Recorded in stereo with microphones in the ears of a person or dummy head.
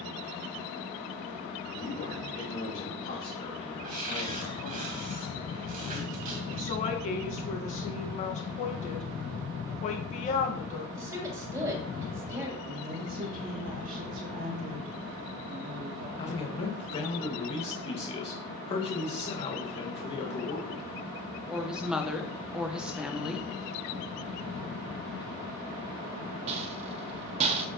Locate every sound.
1.8 s a man speaking: 40° left (ahead or behind), 4 m
3.8 s a cupboard door: 40° right (ahead or behind), 2 m
6.5 s a woman speaking: 40° left (ahead or behind), 1.5 m
10.9 s a woman speaking: 10° right (ahead or behind), 3 m
12.6 s a woman speaking: 45° right (ahead or behind), 1.9 m
16.2 s a man speaking: 30° left (ahead or behind), 1.8 m
21.5 s a woman speaking: 5° right (ahead or behind), 1.1 m
26.5 s a rattle: 35° right (ahead or behind), 0.7 m